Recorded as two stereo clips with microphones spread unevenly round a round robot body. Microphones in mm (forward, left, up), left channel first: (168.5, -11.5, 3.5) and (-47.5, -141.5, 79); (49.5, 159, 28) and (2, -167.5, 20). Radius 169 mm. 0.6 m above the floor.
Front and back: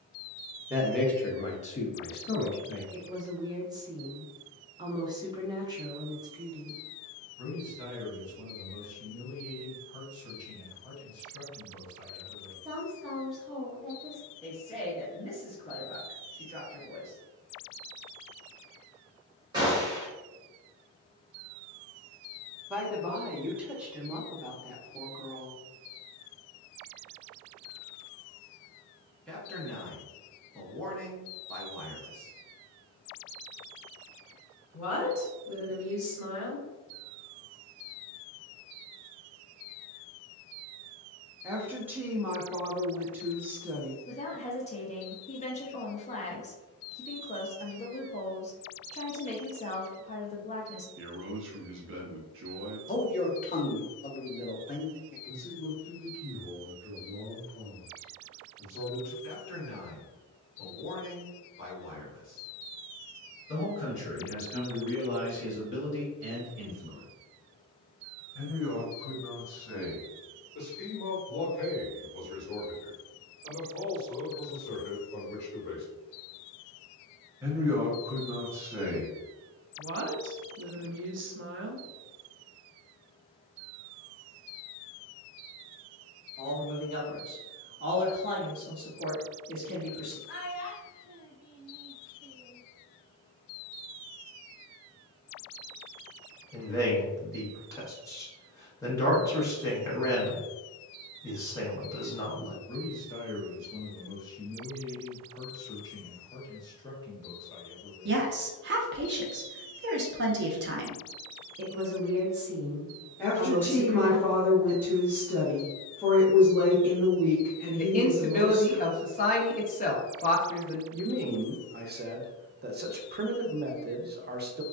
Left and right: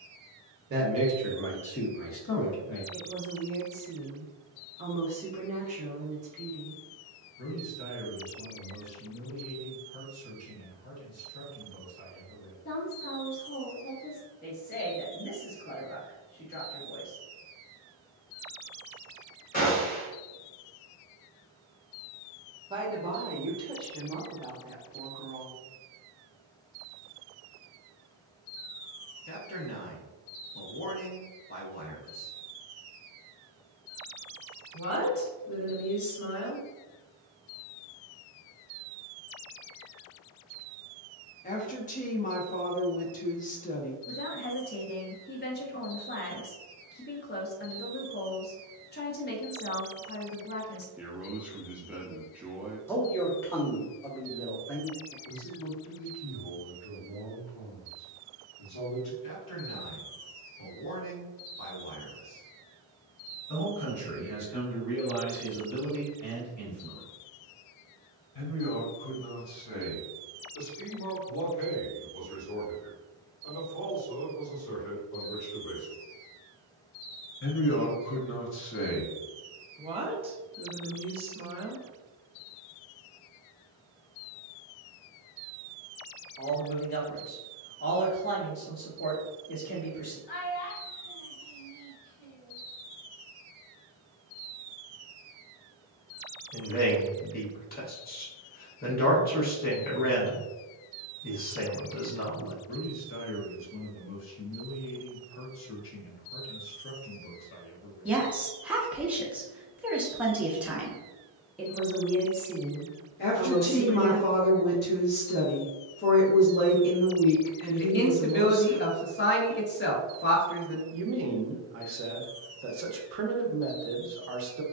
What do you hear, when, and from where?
0.7 s a man speaking: 55° right, 0.8 m; by 2.8 s 55° left, 1.2 m
2.9 s a woman speaking: 55° right, 0.6 m
7.4 s a man speaking: 40° left, 1.7 m
12.7 s a woman speaking: 90° left, 0.8 m
14.4 s a woman speaking: 35° left, 1.0 m
19.5 s a gunshot: 125° left, 1.3 m
22.7 s a woman speaking: 40° right, 1.0 m
29.3 s a man speaking: 70° left, 0.9 m
34.7 s a woman speaking: 35° left, 1.7 m
41.4 s a woman speaking: 95° left, 0.6 m
44.1 s a woman speaking: 35° left, 0.8 m
51.0 s a man speaking: straight behind, 0.6 m
52.9 s a man speaking: straight ahead, 0.9 m
55.3 s a man speaking: 100° left, 1.0 m
59.2 s a man speaking: 30° left, 1.7 m
63.5 s a man speaking: 35° left, 1.9 m
68.3 s a man speaking: 105° left, 1.5 m
70.5 s a man speaking: 45° left, 1.5 m
77.4 s a man speaking: 115° left, 0.7 m
79.8 s a woman speaking: 145° right, 0.6 m
86.4 s a man speaking: 25° left, 1.8 m
90.3 s a child speaking: 75° left, 0.9 m
96.5 s a man speaking: 50° left, 1.0 m
102.7 s a man speaking: 65° left, 0.7 m
108.0 s a woman speaking: 175° right, 0.6 m
111.6 s a woman speaking: 170° left, 0.6 m
113.2 s a woman speaking: 65° left, 0.9 m
117.8 s a man speaking: 35° left, 0.8 m
120.9 s a man speaking: 90° right, 0.7 m